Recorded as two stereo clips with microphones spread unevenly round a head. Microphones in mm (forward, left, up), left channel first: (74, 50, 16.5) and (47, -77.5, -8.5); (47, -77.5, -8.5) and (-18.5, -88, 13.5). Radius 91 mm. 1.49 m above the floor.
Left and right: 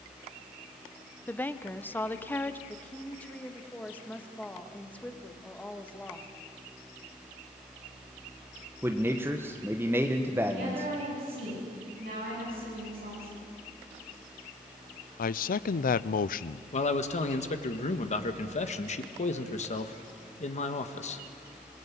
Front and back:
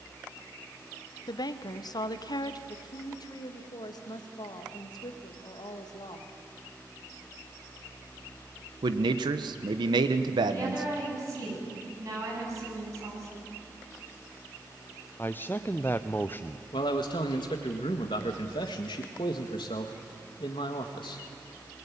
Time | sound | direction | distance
1.3 | a woman speaking | straight ahead | 1.1 m
2.7 | a woman speaking | straight ahead | 2.0 m
8.8 | a man speaking | straight behind | 1.1 m
10.5 | a woman speaking | 145° right | 9.5 m
15.2 | a man speaking | 70° left | 0.5 m
16.7 | a man speaking | 50° left | 1.5 m